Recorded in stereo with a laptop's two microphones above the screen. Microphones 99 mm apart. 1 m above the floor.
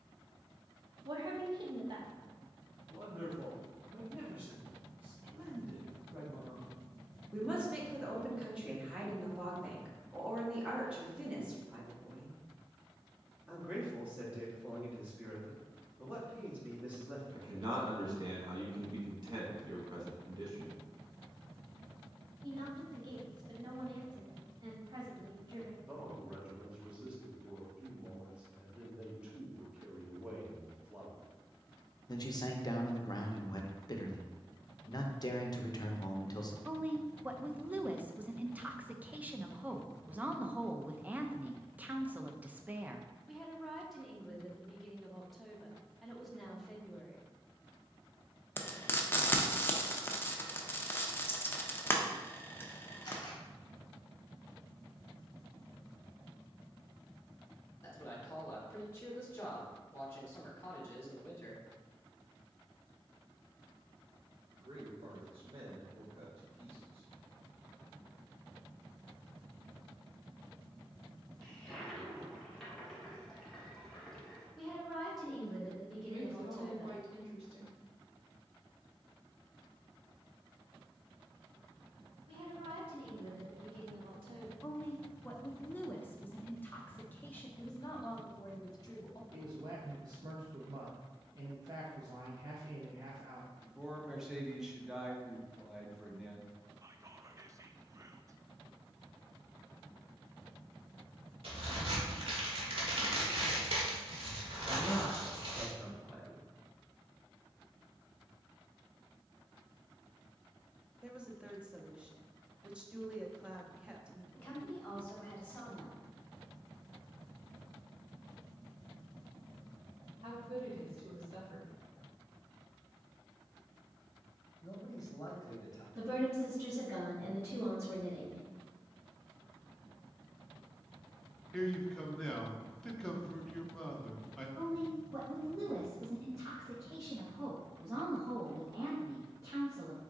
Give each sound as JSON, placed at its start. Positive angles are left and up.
{"t": 1.1, "sound": "a woman speaking", "side_deg": -50, "distance_m": 1.0}
{"t": 2.9, "sound": "a man speaking", "side_deg": -15, "distance_m": 1.1}
{"t": 7.3, "sound": "a woman speaking", "side_deg": -10, "distance_m": 1.6}
{"t": 13.5, "sound": "a man speaking", "side_deg": -15, "distance_m": 2.0}
{"t": 17.3, "sound": "a man speaking", "side_deg": -50, "distance_m": 1.1}
{"t": 22.4, "sound": "a woman speaking", "side_deg": -45, "distance_m": 1.0}
{"t": 25.9, "sound": "a man speaking", "side_deg": -10, "distance_m": 1.5}
{"t": 32.1, "sound": "a man speaking", "side_deg": 45, "distance_m": 0.5}
{"t": 36.6, "sound": "a woman speaking", "side_deg": -15, "distance_m": 0.6}
{"t": 43.3, "sound": "a woman speaking", "side_deg": 0, "distance_m": 1.2}
{"t": 48.6, "sound": "frying", "side_deg": 20, "distance_m": 0.6}
{"t": 53.0, "sound": "a camera shutter", "side_deg": 40, "distance_m": 1.0}
{"t": 57.8, "sound": "a man speaking", "side_deg": 25, "distance_m": 1.9}
{"t": 64.5, "sound": "a man speaking", "side_deg": -65, "distance_m": 1.0}
{"t": 71.4, "sound": "a toilet flushing", "side_deg": 5, "distance_m": 1.8}
{"t": 74.6, "sound": "a woman speaking", "side_deg": 0, "distance_m": 2.0}
{"t": 76.0, "sound": "a woman speaking", "side_deg": -70, "distance_m": 1.7}
{"t": 82.3, "sound": "a woman speaking", "side_deg": -70, "distance_m": 2.0}
{"t": 84.6, "sound": "a woman speaking", "side_deg": 20, "distance_m": 0.5}
{"t": 87.6, "sound": "a woman speaking", "side_deg": 40, "distance_m": 1.1}
{"t": 89.3, "sound": "a man speaking", "side_deg": -40, "distance_m": 0.5}
{"t": 93.6, "sound": "a man speaking", "side_deg": -5, "distance_m": 0.8}
{"t": 96.8, "sound": "whispering", "side_deg": -35, "distance_m": 0.5}
{"t": 101.4, "sound": "a crack", "side_deg": -70, "distance_m": 1.2}
{"t": 104.7, "sound": "a man speaking", "side_deg": -10, "distance_m": 1.0}
{"t": 111.0, "sound": "a woman speaking", "side_deg": -10, "distance_m": 0.5}
{"t": 114.3, "sound": "a woman speaking", "side_deg": 20, "distance_m": 2.0}
{"t": 120.2, "sound": "a woman speaking", "side_deg": -75, "distance_m": 1.7}
{"t": 124.6, "sound": "a man speaking", "side_deg": 35, "distance_m": 0.8}
{"t": 126.0, "sound": "a woman speaking", "side_deg": -30, "distance_m": 1.9}
{"t": 131.5, "sound": "a man speaking", "side_deg": 5, "distance_m": 1.0}
{"t": 134.6, "sound": "a woman speaking", "side_deg": -35, "distance_m": 1.1}